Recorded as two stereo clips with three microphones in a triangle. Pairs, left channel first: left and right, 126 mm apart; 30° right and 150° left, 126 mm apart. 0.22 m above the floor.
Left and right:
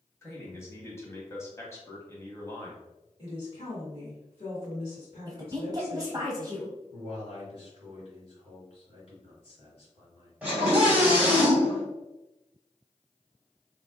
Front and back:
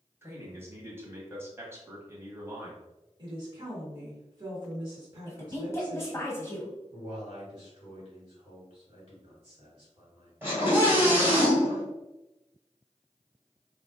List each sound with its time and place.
0.2 s a man speaking: 115° left, 1.0 m
3.2 s a woman speaking: 125° left, 1.9 m
5.3 s a woman speaking: 80° right, 1.3 m
6.9 s a man speaking: 115° left, 1.9 m
10.4 s a scream: 155° right, 1.8 m